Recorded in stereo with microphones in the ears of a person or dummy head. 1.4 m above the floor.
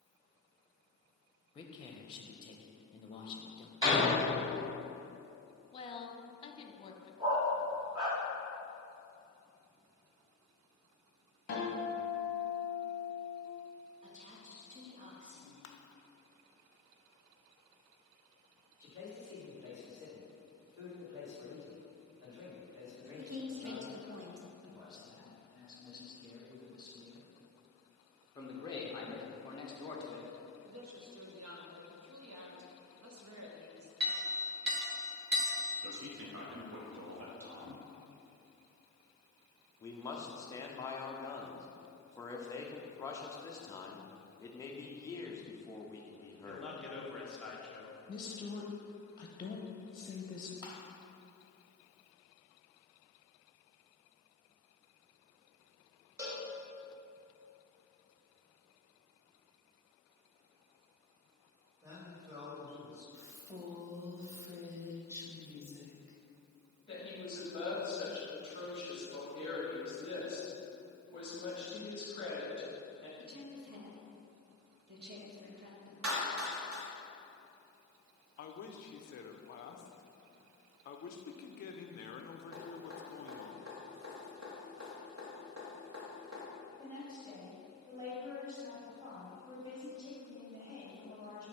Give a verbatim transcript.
Great care should be taken in the washing of dogs. Well, I didn't work with attached to the oxen. To place the seed in the place for sitting, food in the place for eating, and drink in the place for drinking. Please straight to the point. What's that? Asked Missus Gary with a sneer. From the grave I live, or next door to it. This is the peculiarity. That's rare. Does he think I can put all that time? We must stand by our guns, for if they can crush us this time, it may be years before we can be heard. You'll not get over it, Sideshow. Miss Stewart, I don't say this.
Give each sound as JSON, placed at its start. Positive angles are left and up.
{"t": 1.6, "sound": "a man speaking", "side_deg": 25, "distance_m": 0.6}
{"t": 3.8, "sound": "a door slam", "side_deg": -25, "distance_m": 1.8}
{"t": 5.7, "sound": "a woman speaking", "side_deg": 25, "distance_m": 0.7}
{"t": 7.2, "sound": "a dog barking", "side_deg": -25, "distance_m": 1.1}
{"t": 11.5, "sound": "a guitar", "side_deg": 30, "distance_m": 1.6}
{"t": 14.0, "sound": "a woman speaking", "side_deg": -35, "distance_m": 0.8}
{"t": 15.6, "sound": "crushing", "side_deg": 60, "distance_m": 0.6}
{"t": 18.8, "sound": "a man speaking", "side_deg": -15, "distance_m": 1.7}
{"t": 23.2, "sound": "a woman speaking", "side_deg": -80, "distance_m": 1.0}
{"t": 24.6, "sound": "a man speaking", "side_deg": -5, "distance_m": 1.1}
{"t": 28.4, "sound": "a man speaking", "side_deg": 20, "distance_m": 1.0}
{"t": 30.6, "sound": "a woman speaking", "side_deg": -75, "distance_m": 0.9}
{"t": 34.0, "sound": "a clink", "side_deg": -55, "distance_m": 0.6}
{"t": 35.8, "sound": "a man speaking", "side_deg": -70, "distance_m": 0.7}
{"t": 39.8, "sound": "a man speaking", "side_deg": 15, "distance_m": 0.6}
{"t": 46.5, "sound": "a man speaking", "side_deg": 5, "distance_m": 1.2}
{"t": 48.1, "sound": "a woman speaking", "side_deg": 20, "distance_m": 0.6}
{"t": 50.6, "sound": "crushing", "side_deg": -15, "distance_m": 1.3}
{"t": 56.2, "sound": "a cowbell", "side_deg": -15, "distance_m": 0.6}
{"t": 61.8, "sound": "a man speaking", "side_deg": -15, "distance_m": 2.0}
{"t": 63.1, "sound": "a woman speaking", "side_deg": -15, "distance_m": 1.2}
{"t": 66.9, "sound": "a woman speaking", "side_deg": 30, "distance_m": 1.9}
{"t": 73.2, "sound": "a woman speaking", "side_deg": -55, "distance_m": 1.5}
{"t": 76.0, "sound": "a clap", "side_deg": -80, "distance_m": 1.0}
{"t": 78.4, "sound": "a man speaking", "side_deg": 45, "distance_m": 0.5}
{"t": 82.5, "sound": "dripping", "side_deg": -70, "distance_m": 1.2}
{"t": 86.8, "sound": "a woman speaking", "side_deg": -20, "distance_m": 2.0}